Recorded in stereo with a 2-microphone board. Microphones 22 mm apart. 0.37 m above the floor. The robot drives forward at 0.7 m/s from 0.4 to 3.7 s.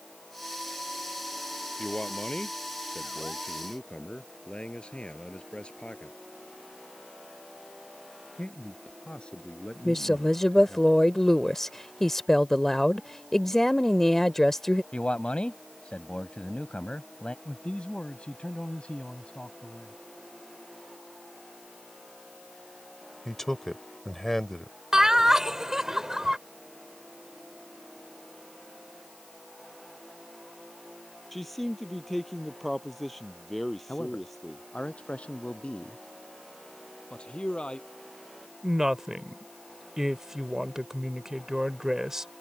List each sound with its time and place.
1.8 s a man speaking: 50° left (ahead or behind); by 6.2 s 55° left (ahead or behind)
8.4 s a man speaking: 50° left (ahead or behind)
9.8 s a woman speaking: 15° left (ahead or behind)
14.9 s a man speaking: 65° left (ahead or behind)
17.4 s a man speaking: 60° left (ahead or behind)
23.2 s a man speaking: 15° left (ahead or behind)
24.9 s laughter: 25° right (ahead or behind)
31.3 s a man speaking: 5° left (ahead or behind)
33.9 s a man speaking: 75° left (ahead or behind)
37.1 s a man speaking: 50° left (ahead or behind)
38.6 s a woman speaking: 25° right (ahead or behind)